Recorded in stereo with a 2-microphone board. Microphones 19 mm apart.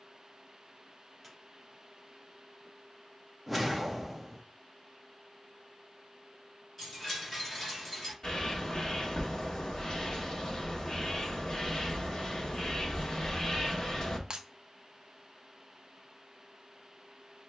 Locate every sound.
1.2 s a squeak: 10° left (ahead or behind), 3 m
3.5 s a whoosh: 5° left (ahead or behind), 0.6 m
6.8 s a chime: 20° left (ahead or behind), 1.8 m
8.2 s a bird: 40° left (ahead or behind), 1.2 m
14.3 s breaking glass: 45° right (ahead or behind), 0.6 m